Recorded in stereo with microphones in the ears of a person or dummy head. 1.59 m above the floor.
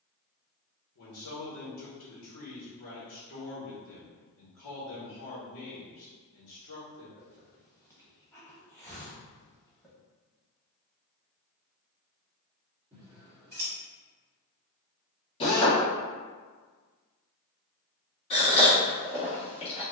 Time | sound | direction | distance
0.9 | a man speaking | 65° left (ahead or behind) | 1.3 m
7.2 | a hiss | 10° left (ahead or behind) | 0.7 m
12.9 | scissors | 15° right (ahead or behind) | 1.4 m
15.4 | a drill | 30° left (ahead or behind) | 1.5 m
18.3 | a gasp | 30° left (ahead or behind) | 1.6 m